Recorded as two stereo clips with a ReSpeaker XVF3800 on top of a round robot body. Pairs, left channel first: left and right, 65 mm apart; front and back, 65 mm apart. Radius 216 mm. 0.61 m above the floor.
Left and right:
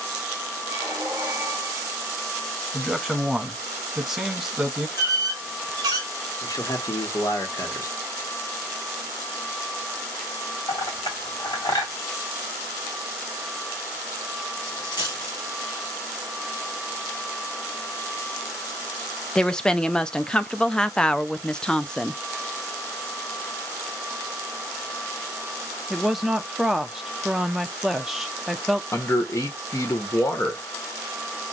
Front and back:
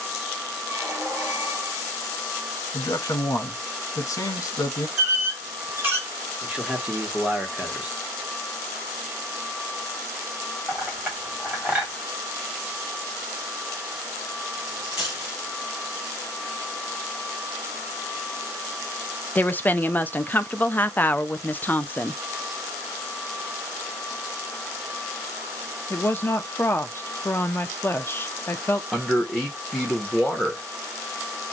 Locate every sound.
0.7 s a squeak: 75° right, 0.9 m
2.7 s a man speaking: 5° right, 1.3 m
5.0 s a squeak: 120° right, 1.1 m
6.4 s a man speaking: 110° left, 1.4 m
10.7 s a clink: 105° left, 1.6 m
14.7 s a dropped coin: 95° left, 0.7 m
19.4 s a woman speaking: 25° left, 0.6 m
25.9 s a woman speaking: 5° right, 0.7 m
28.9 s a man speaking: 80° left, 1.1 m